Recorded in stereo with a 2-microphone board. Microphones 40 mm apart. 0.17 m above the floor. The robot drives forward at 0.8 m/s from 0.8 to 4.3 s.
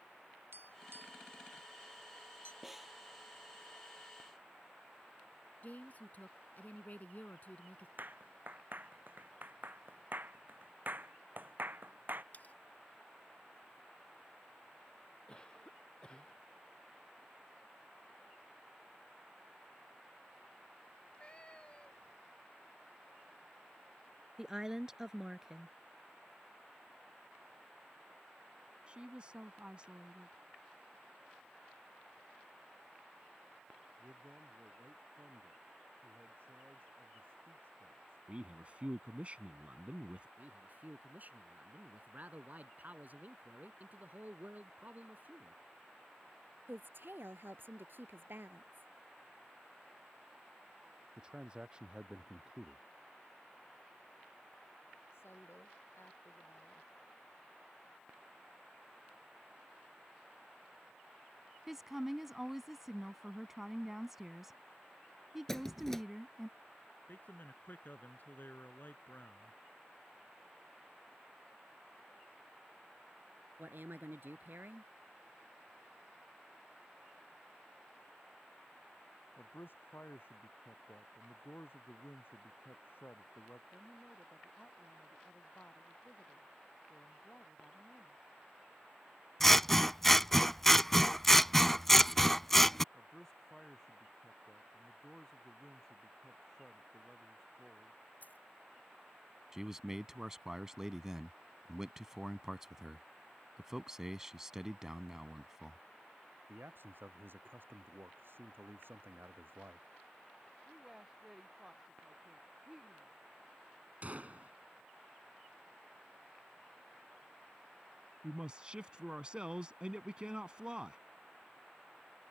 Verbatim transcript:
Games who took at any rate a year or two to make it. The island of Marken. She was self-isolated. With them were White Thunder, who had charge of the speech box. We have a field commission in London with... We have a field commission in London with rather wide powers of inquiry into the whole world problem of food. His tail helps him to keep his balance. The transaction had been concluded. Sunday after the battle. His coming is always the signal for her trotting downstairs. He goes to meet her and... Bake them in a quick oven till they are a light brown. What am I going to do, Perry? A brisk fire should be kept up, and the doors of the room should be kept shut if the weapon... Then he noted that the outline of the other's body was visible, growing brighter by the moment. A brisk fire should be kept up, and the doors of the room should be kept shut if the weather is cold. She was maid to our squire's lady then, and went to foreign parts with her. The folk say she steadied down now wonderful. The absence of his accustomed work seemed to leave something out of his life. You ask Reddy Fox if I can't hear you. We must shift for ourselves, and yet we cannot fly.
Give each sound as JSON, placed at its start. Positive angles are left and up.
{"t": 0.5, "sound": "tapping", "side_deg": -75}
{"t": 2.6, "sound": "a snare drum", "side_deg": -5}
{"t": 5.6, "sound": "a woman speaking", "side_deg": 45}
{"t": 8.0, "sound": "a clap", "side_deg": -50}
{"t": 12.3, "sound": "cutlery clinking", "side_deg": 45}
{"t": 15.3, "sound": "a cough", "side_deg": 20}
{"t": 20.9, "sound": "a cat meowing", "side_deg": 25}
{"t": 24.4, "sound": "a woman speaking", "side_deg": -15}
{"t": 28.9, "sound": "a woman speaking", "side_deg": -30}
{"t": 34.0, "sound": "a man speaking", "side_deg": -60}
{"t": 38.3, "sound": "a man speaking", "side_deg": -35}
{"t": 40.4, "sound": "a man speaking", "side_deg": -45}
{"t": 46.7, "sound": "a woman speaking", "side_deg": -65}
{"t": 51.2, "sound": "a man speaking", "side_deg": -25}
{"t": 55.1, "sound": "a woman speaking", "side_deg": 80}
{"t": 61.7, "sound": "a woman speaking", "side_deg": -10}
{"t": 65.5, "sound": "a squeak", "side_deg": 10}
{"t": 67.1, "sound": "a man speaking", "side_deg": 55}
{"t": 73.6, "sound": "a woman speaking", "side_deg": -60}
{"t": 79.4, "sound": "a man speaking", "side_deg": 60}
{"t": 83.7, "sound": "a woman speaking", "side_deg": 40}
{"t": 89.4, "sound": "scissors", "side_deg": 5}
{"t": 92.9, "sound": "a man speaking", "side_deg": 10}
{"t": 98.2, "sound": "a dropped coin", "side_deg": 45}
{"t": 99.5, "sound": "a man speaking", "side_deg": -15}
{"t": 106.5, "sound": "a man speaking", "side_deg": -60}
{"t": 110.7, "sound": "a woman speaking", "side_deg": -15}
{"t": 114.0, "sound": "a gunshot", "side_deg": -40}
{"t": 118.2, "sound": "a man speaking", "side_deg": -25}